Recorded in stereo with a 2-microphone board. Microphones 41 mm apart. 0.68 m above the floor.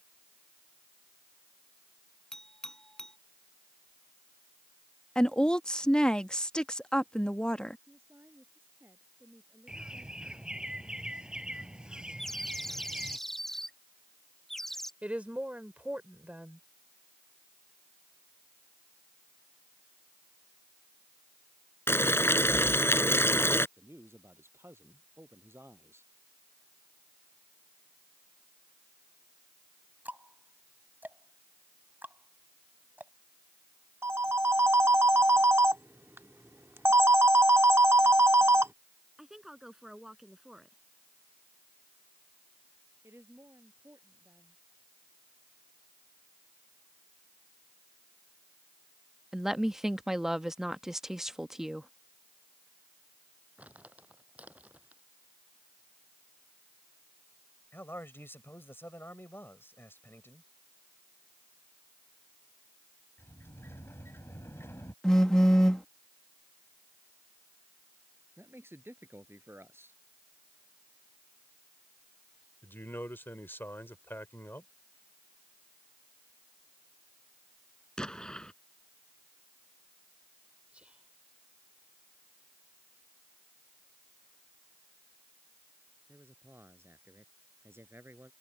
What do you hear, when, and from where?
2.3 s a clink: 15° left (ahead or behind)
5.2 s a woman speaking: 20° left (ahead or behind)
7.9 s a woman speaking: 70° right (ahead or behind)
9.7 s a bird: 20° right (ahead or behind)
12.2 s a bird: 5° left (ahead or behind)
15.0 s a woman speaking: 35° right (ahead or behind)
21.9 s boiling: 70° left (ahead or behind)
23.8 s a man speaking: 80° right
30.1 s ticking: 45° right (ahead or behind)
34.0 s a phone ringing: 75° right (ahead or behind)
39.2 s a woman speaking: 10° right (ahead or behind)
43.0 s a woman speaking: 80° right
49.3 s a woman speaking: 10° right (ahead or behind)
53.6 s crumpling: 35° right (ahead or behind)
57.7 s a man speaking: 60° left (ahead or behind)
63.2 s a sliding door: 80° left
65.0 s a phone buzzing: 15° left (ahead or behind)
68.4 s a man speaking: 70° right (ahead or behind)
72.6 s a man speaking: 60° left (ahead or behind)
78.0 s an explosion: 20° left (ahead or behind)
80.7 s whispering: 30° right (ahead or behind)
86.1 s a man speaking: 70° right (ahead or behind)